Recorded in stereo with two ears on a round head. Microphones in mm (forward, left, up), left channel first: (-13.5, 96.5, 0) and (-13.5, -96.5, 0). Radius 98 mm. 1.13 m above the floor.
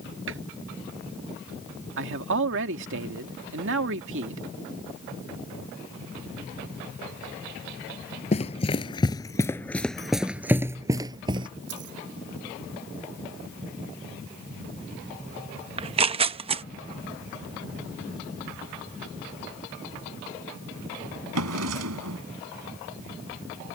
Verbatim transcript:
I have already stated, and now repeat,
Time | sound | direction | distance
0.3 | a cupboard door | 60° right (ahead or behind) | ?
2.0 | a man speaking | 65° right (ahead or behind) | ?
8.3 | running footsteps | 35° left (ahead or behind) | ?
11.7 | a dropped coin | 75° right (ahead or behind) | ?
15.8 | tearing paper | 30° right (ahead or behind) | ?
21.3 | a drawer | 80° right | ?